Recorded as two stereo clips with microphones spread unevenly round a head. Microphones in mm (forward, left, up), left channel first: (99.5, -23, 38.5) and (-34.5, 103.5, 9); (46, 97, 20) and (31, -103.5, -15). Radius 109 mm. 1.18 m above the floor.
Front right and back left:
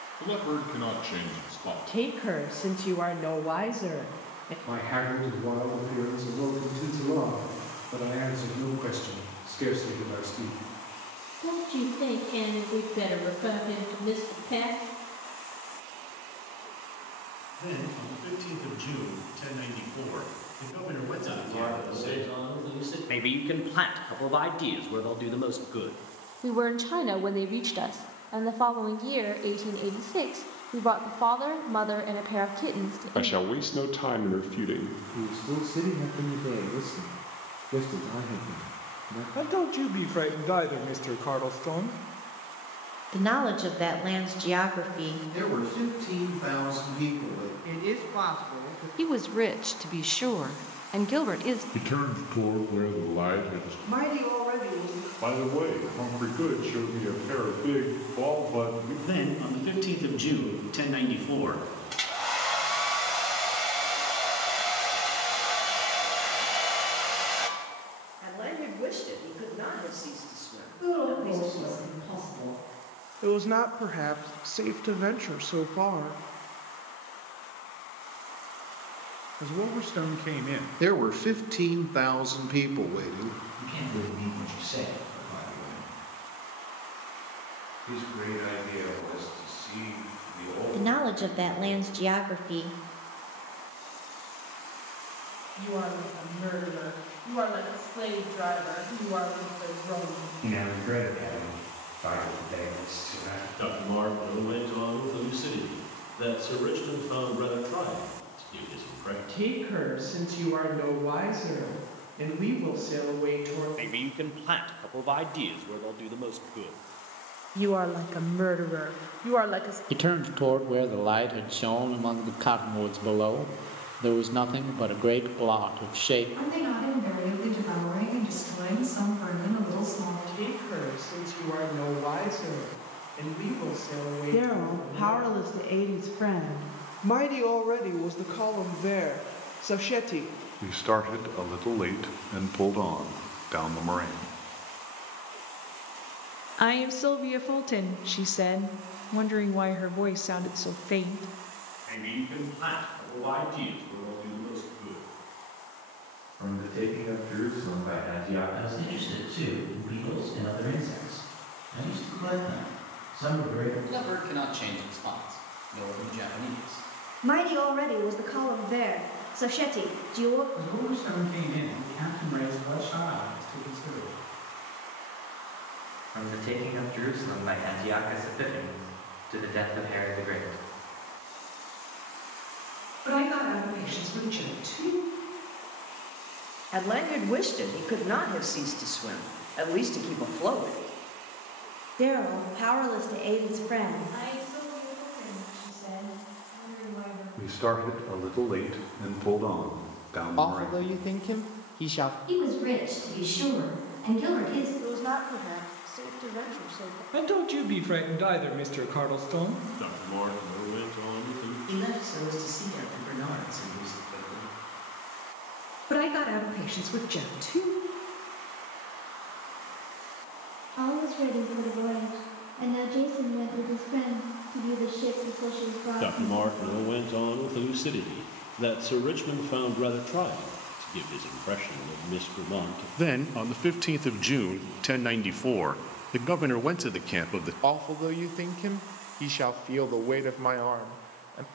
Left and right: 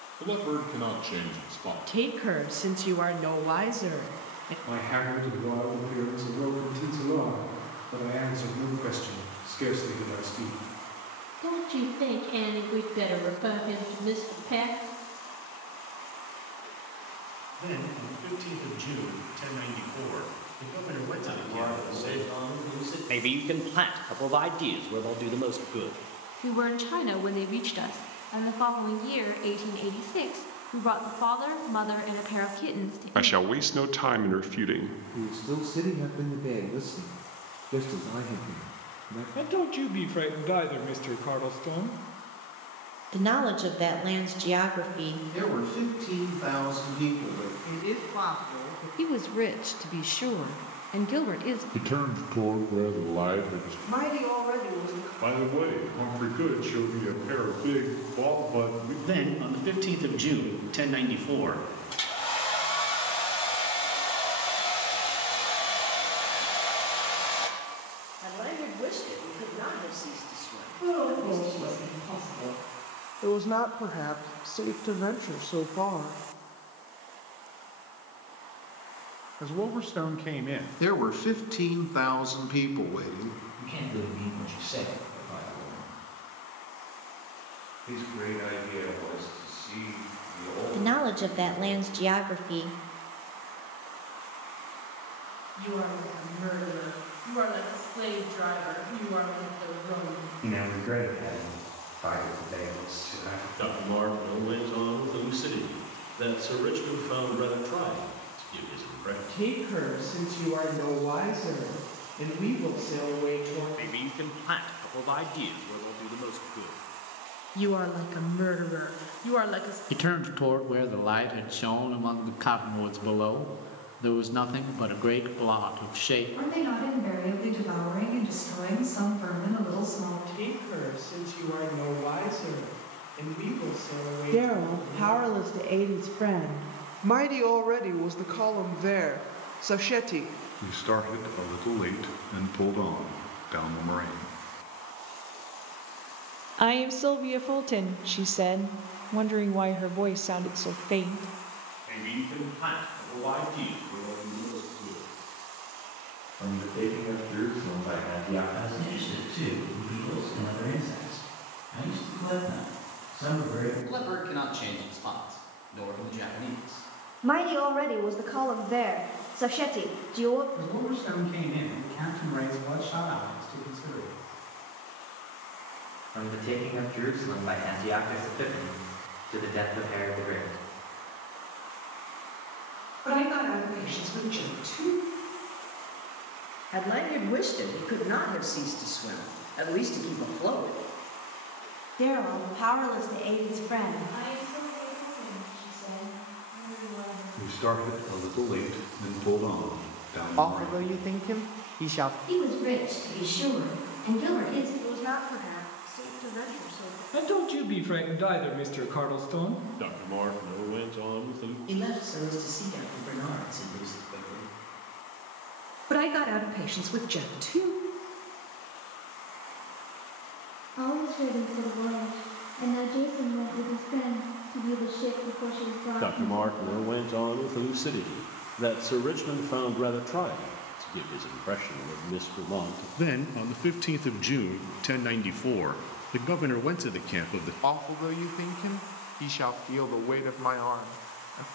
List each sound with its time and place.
0.2 s a man speaking: 30° right, 1.4 m
1.9 s a woman speaking: 130° right, 0.8 m
4.7 s a man speaking: 150° right, 3 m
11.4 s a woman speaking: 90° right, 1.8 m
17.6 s a man speaking: 70° right, 2.5 m
21.2 s a man speaking: 140° left, 4 m
23.1 s a man speaking: 55° right, 0.9 m
26.4 s a woman speaking: 65° left, 0.9 m
33.1 s a man speaking: 110° right, 0.6 m
35.1 s a man speaking: 155° right, 0.8 m
39.4 s a man speaking: 35° left, 1.0 m
43.1 s a woman speaking: 145° right, 1.0 m
45.3 s a man speaking: 175° left, 5.5 m
47.6 s a man speaking: 115° left, 0.9 m
49.0 s a woman speaking: 55° left, 0.6 m
51.7 s a man speaking: 30° right, 0.9 m
53.9 s a woman speaking: 115° left, 2.5 m
55.2 s a man speaking: 140° right, 1.9 m
59.0 s a man speaking: 65° right, 1.8 m
61.9 s a hair dryer: 40° left, 1.4 m
68.2 s a woman speaking: 165° right, 2.5 m
70.8 s a woman speaking: 175° left, 6 m
73.2 s a woman speaking: 160° left, 0.6 m
79.4 s a man speaking: straight behind, 0.7 m
80.8 s a man speaking: 100° left, 0.8 m
83.6 s a man speaking: 170° left, 5 m
87.9 s a man speaking: 170° left, 5.5 m
90.7 s a woman speaking: 160° right, 0.6 m
95.6 s a woman speaking: 130° right, 3 m
100.4 s a man speaking: straight behind, 2.5 m
103.6 s a man speaking: 70° right, 3 m
109.3 s a woman speaking: 155° left, 1.7 m
113.8 s a man speaking: 110° left, 0.8 m
117.5 s a woman speaking: 60° left, 0.9 m
119.9 s a man speaking: 75° left, 0.8 m
126.3 s a woman speaking: 145° left, 6 m
130.3 s a woman speaking: 30° left, 2.5 m
134.3 s a woman speaking: 50° right, 0.8 m
137.0 s a woman speaking: 100° right, 0.7 m
140.6 s a man speaking: 55° left, 1.0 m
146.6 s a woman speaking: 55° right, 0.5 m
151.9 s a man speaking: 150° left, 6 m
156.4 s a man speaking: 145° left, 4.5 m
158.5 s a man speaking: 135° left, 6 m
163.9 s a man speaking: 100° left, 3 m
167.2 s a woman speaking: straight behind, 1.3 m
170.5 s a man speaking: 145° left, 6 m
176.1 s a man speaking: 150° left, 3 m
183.1 s a woman speaking: straight behind, 7 m
186.7 s a woman speaking: 45° left, 2 m
192.0 s a woman speaking: 95° left, 1.7 m
194.1 s a woman speaking: 140° left, 4 m
197.4 s a man speaking: 50° left, 1.6 m
200.4 s a man speaking: 80° right, 0.6 m
202.3 s a woman speaking: 145° left, 7 m
204.8 s a woman speaking: 70° left, 1.8 m
207.1 s a man speaking: 125° left, 1.2 m
209.8 s a man speaking: 50° right, 1.2 m
211.7 s a man speaking: straight behind, 4.5 m
215.9 s a woman speaking: 85° right, 1.0 m
220.8 s a woman speaking: 135° left, 1.4 m
226.0 s a man speaking: 10° left, 0.8 m
233.0 s a man speaking: 55° left, 0.5 m
237.6 s a man speaking: 90° left, 0.5 m